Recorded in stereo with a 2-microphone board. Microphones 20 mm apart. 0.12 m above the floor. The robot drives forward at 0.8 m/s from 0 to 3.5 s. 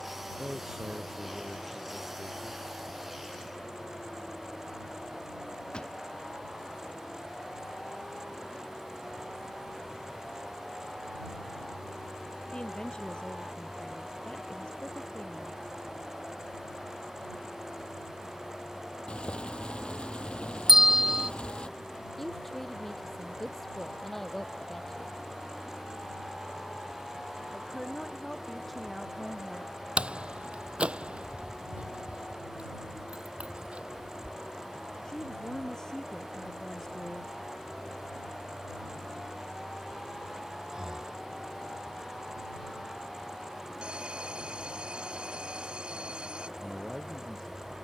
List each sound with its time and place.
0.4 s a man speaking: 30° right (ahead or behind); by 2.6 s 20° right (ahead or behind)
5.7 s a pop: 50° left (ahead or behind)
12.5 s a woman speaking: 50° left (ahead or behind)
19.1 s boiling: 60° left (ahead or behind)
20.7 s a bell: 20° right (ahead or behind)
22.2 s a woman speaking: 10° left (ahead or behind)
27.5 s a woman speaking: 5° left (ahead or behind)
30.0 s a door slam: 70° right (ahead or behind)
35.0 s a woman speaking: 30° left (ahead or behind)
40.7 s breathing: 35° right (ahead or behind)
43.8 s an alarm: 55° right (ahead or behind)
46.6 s a man speaking: 10° left (ahead or behind)